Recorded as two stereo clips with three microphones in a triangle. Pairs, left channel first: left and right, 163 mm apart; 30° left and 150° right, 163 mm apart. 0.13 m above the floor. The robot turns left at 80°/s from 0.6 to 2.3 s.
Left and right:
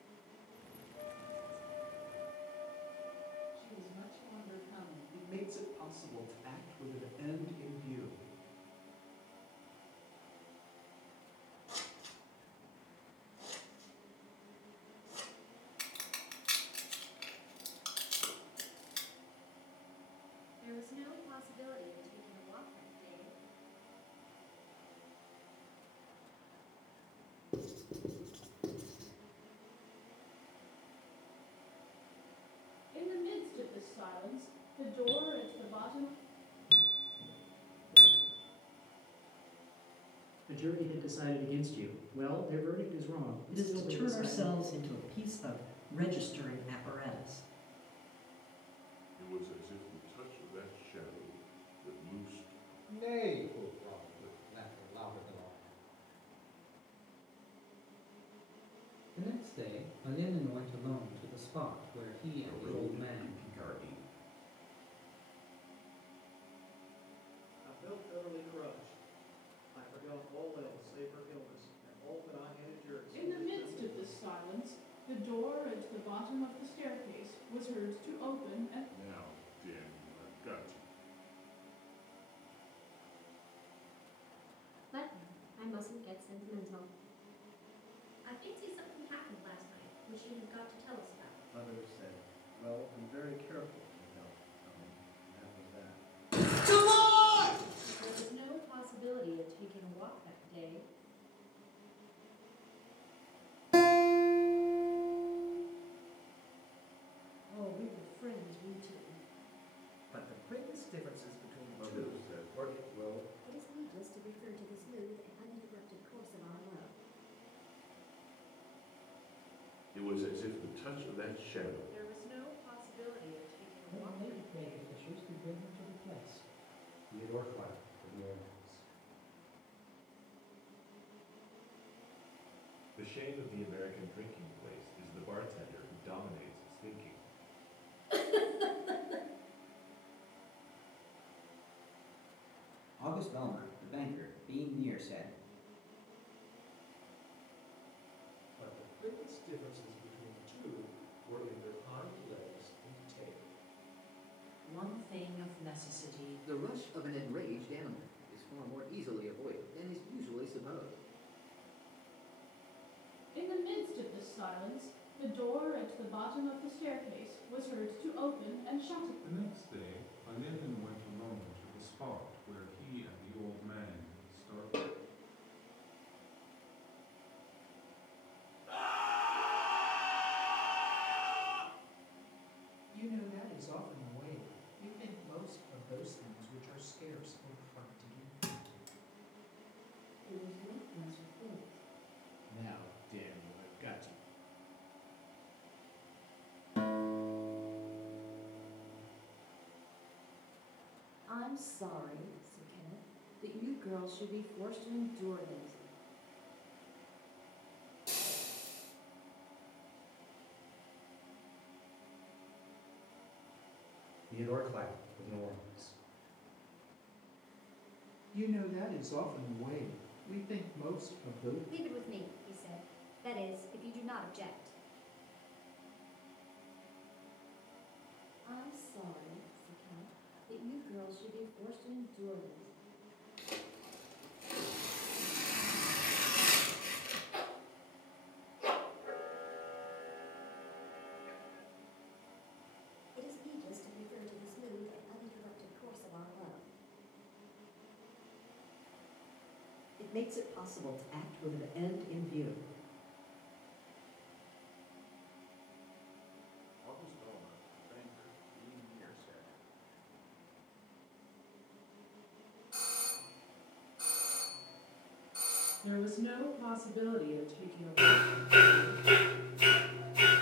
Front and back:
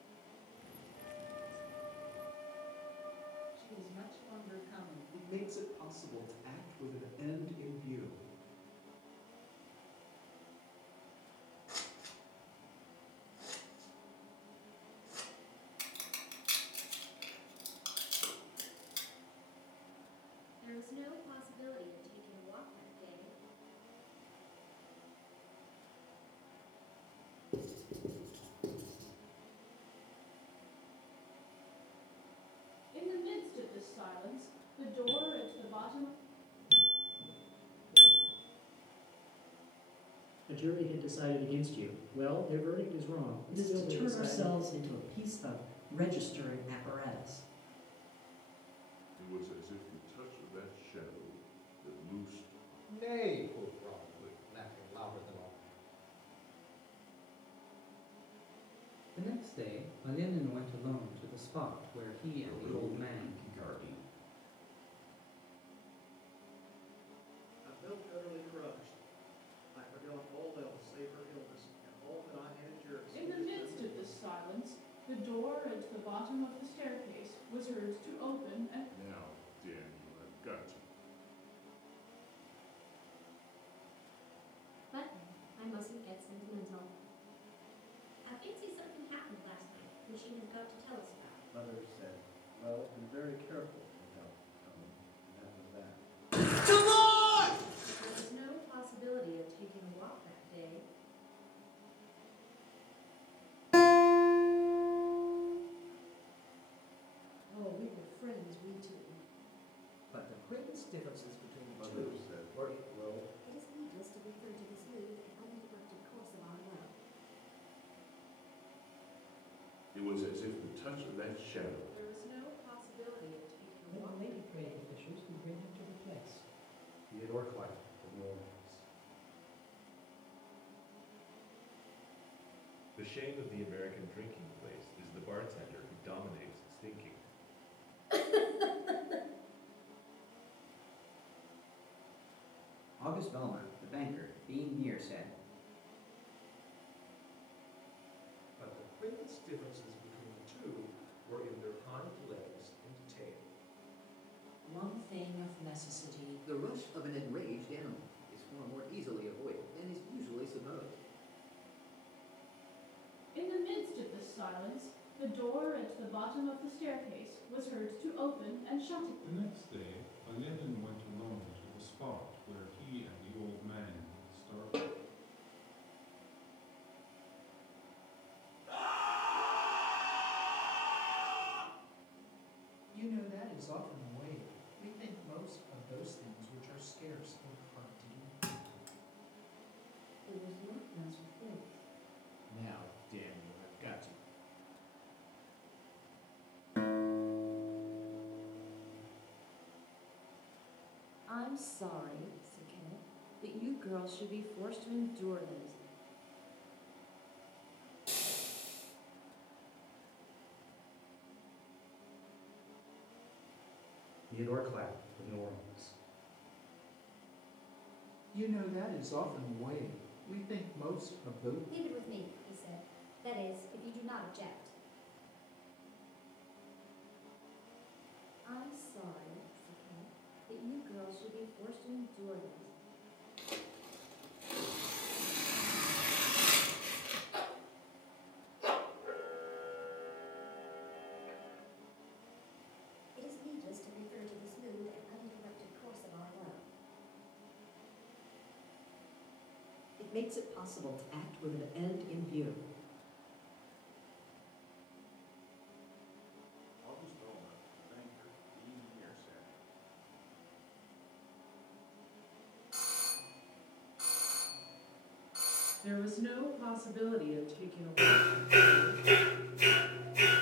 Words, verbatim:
She is much longer coming. It makes it possible to act with an end in view. There is no possibility of taking a walk that day. In the midst of this silence, the door at the bottom. The jury had decided against you. Well, their verdict is wrong. It is to turn ourselves into a piece of registering apparatus. It was as if the touch of that shadow that loosed. Nay, quoth Robin, laughing louder than all. The next day, Olenin went alone to the spot where he and the old man Garvey. I felt utterly crushed. I forgot all else save her illness and all that I had endured. In the midst of this silence, the door at the bottom of the staircase was heard to open and... Now, Daniel, I've got you. But I mustn't get sentimental. I fancy something happened last night, which you have got to tell us about. Mother said, well, be very careful, you know. Um, that was that. Come on! There was no possibility of taking a walk that day. Oh, we were friends, we two. But the greatest differences between the two said, well, it is needless to refer to the smooth and uninterrupted course of our love. It was as if the touch of that shadow. There was no possibility of taking a walk. Maybe creative issues could bring him to the place. Theodore White, from Lawrence. The shame of the American drinking place is the bartender who dominates its thinking. August Velma, the banker, being near, said, but the greatest differences between the two were in their hind legs and tail. One thing of necessity. The rush of an enraged animal is far more easily avoided than is usually supposed. In the midst of this silence, the door at the bottom of the staircase was heard to open and shut it. The next day, Olenin went alone to the spot where he and the old man started. You know, that is often the way. We think most of those things which are scarce or hard to get. It was not Master Philip. Now, Daniel, I've got you. I'm sorry, said Kenneth, that you girls should be forced to endure this. Theodore Clapp, of New Orleans. You know, that is often the way. We think most of those... Leave it with me, he said. That is, if you do not object. I'm sorry, said Kenneth, that you girls should be forced to endure this. It is needless to refer to the smooth and uninterrupted course of our love. It makes it possible to act with an end in view. August Velma, banker, being near, said, there was no possibility of taking a walk.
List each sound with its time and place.
0.9 s a flute: 135° right, 2.5 m; by 3.5 s 115° left, 2.5 m
3.5 s a woman speaking: 115° left, 2.5 m
5.1 s a man speaking: 145° right, 1.6 m
11.7 s scissors: 95° left, 1.3 m
15.8 s a crack: 170° left, 1.4 m
20.6 s a woman speaking: 135° right, 1.4 m
27.5 s writing: 175° right, 0.8 m
32.9 s a woman speaking: 75° left, 2.5 m
35.1 s a bell: 175° left, 1.0 m
40.5 s a man speaking: 135° right, 1.3 m
43.5 s a man speaking: 165° left, 1.8 m
49.2 s a man speaking: 40° left, 1.2 m
52.9 s a man speaking: 100° left, 2.5 m
59.1 s a man speaking: 105° right, 1.9 m
62.5 s a man speaking: 140° right, 1.6 m
67.6 s a man speaking: 120° left, 1.1 m
73.1 s a woman speaking: 95° left, 2.0 m
78.9 s a man speaking: 130° right, 1.3 m
84.9 s a woman speaking: 100° right, 1.1 m
88.2 s a woman speaking: 135° right, 2.0 m
91.5 s a man speaking: 175° left, 1.1 m
96.3 s a shout: 90° left, 1.2 m
98.0 s a woman speaking: 100° right, 1.5 m
103.7 s a guitar: 50° right, 0.8 m
107.5 s a woman speaking: 165° left, 1.5 m
110.1 s a man speaking: 30° left, 1.2 m
111.8 s a man speaking: 135° left, 1.2 m
113.5 s a woman speaking: 100° right, 1.5 m
119.9 s a man speaking: 155° left, 1.5 m
121.9 s a woman speaking: 160° right, 1.4 m
123.9 s a man speaking: 130° right, 1.7 m
127.1 s a man speaking: 100° left, 2 m
133.0 s a man speaking: 45° right, 1.5 m
138.1 s a giggle: 80° left, 1.1 m
143.0 s a man speaking: 130° left, 1.9 m
148.6 s a man speaking: 115° left, 2.5 m
154.6 s a woman speaking: 155° right, 1.7 m
156.4 s a man speaking: 115° right, 1.3 m
163.3 s a woman speaking: 50° left, 1.4 m
169.2 s a man speaking: 145° right, 1.9 m
174.7 s a snare drum: 125° left, 1.2 m
178.7 s a scream: 160° left, 1.7 m
182.9 s a woman speaking: 115° left, 2 m
188.4 s a thud: 80° right, 0.6 m
190.2 s a woman speaking: 120° left, 1.9 m
192.5 s a man speaking: 70° left, 2 m
196.8 s a guitar: 100° left, 0.6 m
201.3 s a woman speaking: 60° right, 1.1 m
208.1 s frying: 80° left, 1.6 m
214.3 s a man speaking: 70° right, 1.3 m
218.3 s a woman speaking: 100° left, 2 m
221.7 s a woman speaking: 170° right, 1.6 m
228.4 s a woman speaking: 85° right, 1.5 m
233.4 s tearing paper: 110° left, 1.0 m
237.3 s a zipper: 80° left, 1.4 m
239.0 s a camera shutter: 70° left, 1.7 m
243.2 s a woman speaking: 115° left, 2 m
250.0 s a man speaking: 120° left, 1.7 m
256.8 s a man speaking: 160° left, 1.3 m
262.7 s a doorbell: 125° left, 2 m
265.8 s a woman speaking: 125° left, 2 m
268.0 s hammering: 135° right, 1.4 m